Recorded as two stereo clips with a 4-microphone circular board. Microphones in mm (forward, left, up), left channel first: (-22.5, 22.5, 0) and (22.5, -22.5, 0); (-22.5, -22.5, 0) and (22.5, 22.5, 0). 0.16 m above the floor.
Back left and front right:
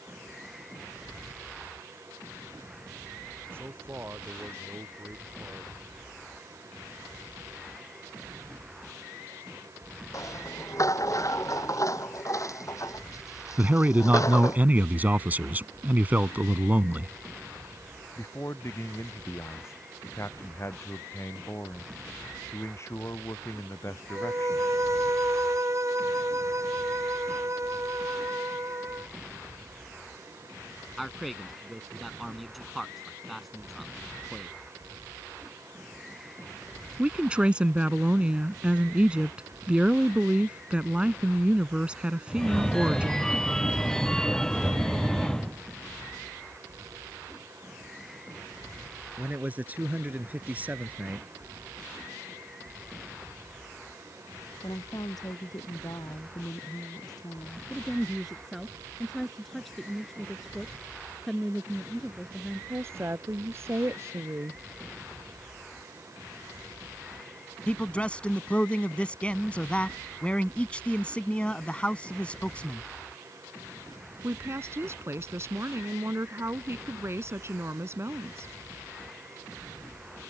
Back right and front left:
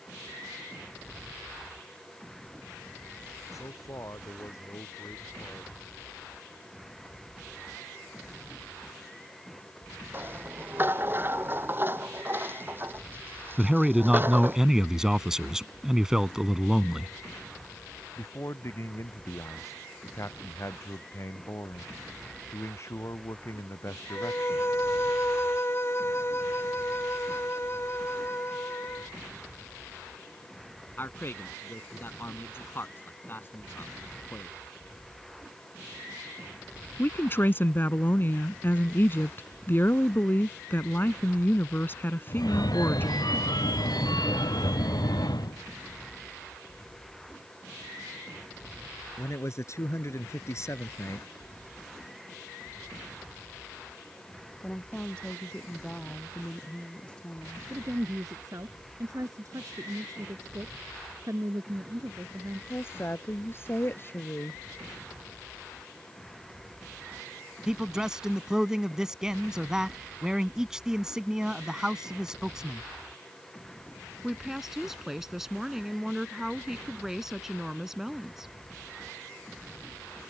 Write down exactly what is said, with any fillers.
So far, there were no great authorities. But Harry did not know any of these officers, and he felt a little lonely. Before digging into the ice, the captain had to obtain borings to ensure working in the best direction. Our Kragans could go through that army of Jakarts like fastened trunks of toilet. We can trace in Babylonia, as in Egypt, the early belief that life in the universe had a female origin. When it was the two hundred fifty-seventh night, when I found Toby didn't die the minute Harry was born, it again views itself and tries to touch the image with its foot, suddenly looking at intervals behind. How sadly you say it, Cherie. People dressed in the clothing of this gens or that, wearing each the insignia of the house of his spokesman. We passed his place this morning and wondered how he could raise such enormous melons.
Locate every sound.
3.5 s a man speaking: 100° right; by 5.8 s 95° right
10.1 s a rattle: 100° left
13.6 s a man speaking: 25° right
18.2 s a man speaking: straight behind
24.1 s a violin: 85° right
31.0 s a man speaking: 135° right
37.0 s a woman speaking: 110° right
42.3 s a phone ringing: 145° right
49.2 s a man speaking: 105° right
54.6 s a woman speaking: 150° left
57.7 s a woman speaking: 45° left
62.7 s a woman speaking: 90° right
67.7 s a man speaking: 105° left
74.2 s a woman speaking: 35° right